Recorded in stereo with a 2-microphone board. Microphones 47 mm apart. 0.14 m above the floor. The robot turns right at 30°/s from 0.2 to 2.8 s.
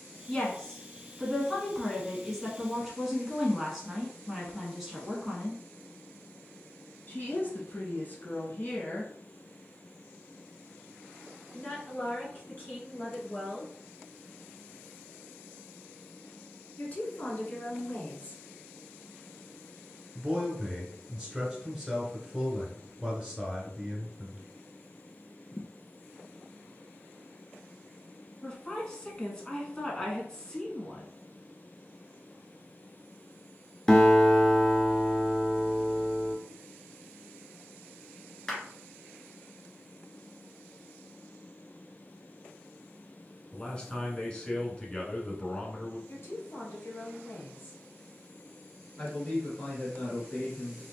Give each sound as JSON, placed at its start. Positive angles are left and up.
{"t": 0.3, "sound": "a woman speaking", "side_deg": 20, "distance_m": 1.0}
{"t": 7.1, "sound": "a woman speaking", "side_deg": 40, "distance_m": 1.5}
{"t": 11.5, "sound": "a woman speaking", "side_deg": 40, "distance_m": 2.0}
{"t": 16.8, "sound": "a woman speaking", "side_deg": 30, "distance_m": 1.6}
{"t": 20.1, "sound": "a man speaking", "side_deg": 0, "distance_m": 1.4}
{"t": 25.5, "sound": "a thud", "side_deg": 0, "distance_m": 0.7}
{"t": 28.4, "sound": "a woman speaking", "side_deg": 15, "distance_m": 1.2}
{"t": 33.9, "sound": "a guitar", "side_deg": 10, "distance_m": 0.8}
{"t": 38.5, "sound": "a clap", "side_deg": 15, "distance_m": 1.8}
{"t": 43.5, "sound": "a man speaking", "side_deg": 20, "distance_m": 1.2}
{"t": 46.1, "sound": "a woman speaking", "side_deg": 55, "distance_m": 2.5}
{"t": 49.0, "sound": "a man speaking", "side_deg": 20, "distance_m": 1.9}